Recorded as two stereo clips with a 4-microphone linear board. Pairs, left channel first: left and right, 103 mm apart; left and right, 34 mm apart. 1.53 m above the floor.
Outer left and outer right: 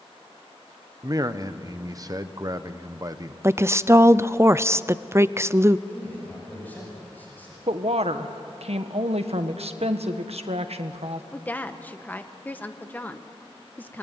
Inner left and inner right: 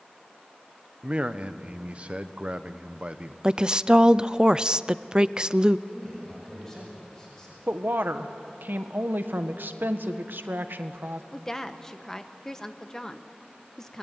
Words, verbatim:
"Come here," Aunt Amy said, grabbing him by the... Like a stalled horse that breaks loop. But water came only from expensive extraction products. "Oh, Dad," she cried, "here's Uncle John, who's coming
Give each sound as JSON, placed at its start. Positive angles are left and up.
{"t": 1.0, "sound": "a man speaking", "side_deg": -35, "distance_m": 1.0}
{"t": 3.4, "sound": "a woman speaking", "side_deg": -25, "distance_m": 0.5}
{"t": 5.9, "sound": "a man speaking", "side_deg": 15, "distance_m": 6.5}
{"t": 7.7, "sound": "a woman speaking", "side_deg": -80, "distance_m": 1.4}
{"t": 11.3, "sound": "a woman speaking", "side_deg": 15, "distance_m": 1.3}